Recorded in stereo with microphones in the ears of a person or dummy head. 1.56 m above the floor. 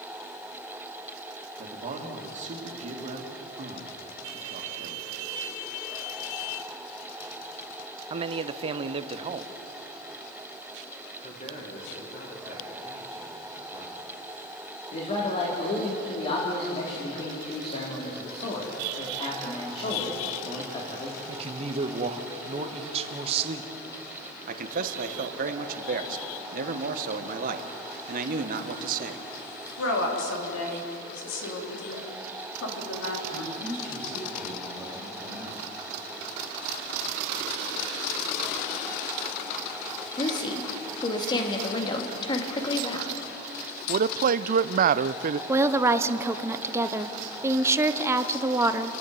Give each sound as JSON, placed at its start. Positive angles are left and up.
{"t": 1.6, "sound": "a man speaking", "side_deg": -35, "distance_m": 2.5}
{"t": 8.1, "sound": "a man speaking", "side_deg": -30, "distance_m": 0.8}
{"t": 11.2, "sound": "a man speaking", "side_deg": 40, "distance_m": 5.0}
{"t": 14.9, "sound": "a man speaking", "side_deg": 35, "distance_m": 3.0}
{"t": 21.3, "sound": "a man speaking", "side_deg": -35, "distance_m": 1.4}
{"t": 24.5, "sound": "a man speaking", "side_deg": -50, "distance_m": 1.5}
{"t": 29.8, "sound": "a woman speaking", "side_deg": 80, "distance_m": 3.5}
{"t": 33.3, "sound": "a man speaking", "side_deg": 0, "distance_m": 4.5}
{"t": 40.2, "sound": "a woman speaking", "side_deg": 25, "distance_m": 2.5}
{"t": 43.9, "sound": "a man speaking", "side_deg": -45, "distance_m": 0.6}
{"t": 45.5, "sound": "a woman speaking", "side_deg": -15, "distance_m": 0.8}